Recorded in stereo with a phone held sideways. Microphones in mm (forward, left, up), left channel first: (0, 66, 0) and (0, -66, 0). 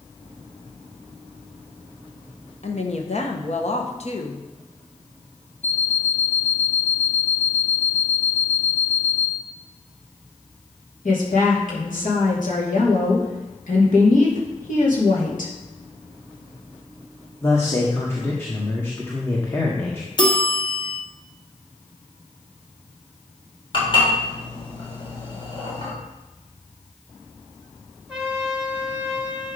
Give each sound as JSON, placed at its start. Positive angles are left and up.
{"t": 2.6, "sound": "a woman speaking", "side_deg": 55, "distance_m": 1.3}
{"t": 5.6, "sound": "an alarm clock", "side_deg": 15, "distance_m": 0.7}
{"t": 11.1, "sound": "a woman speaking", "side_deg": 80, "distance_m": 3.0}
{"t": 17.4, "sound": "a man speaking", "side_deg": 15, "distance_m": 1.5}
{"t": 20.2, "sound": "a bell", "side_deg": 35, "distance_m": 1.2}
{"t": 23.7, "sound": "dishes clattering", "side_deg": 40, "distance_m": 3.5}
{"t": 28.1, "sound": "a trumpet", "side_deg": -5, "distance_m": 1.8}